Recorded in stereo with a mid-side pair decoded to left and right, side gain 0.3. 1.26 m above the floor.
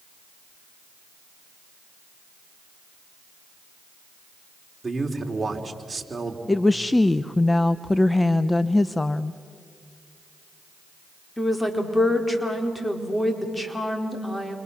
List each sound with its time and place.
4.8 s a man speaking: 30° right, 3.5 m
6.5 s a woman speaking: 20° left, 0.7 m
11.4 s a woman speaking: 20° left, 4 m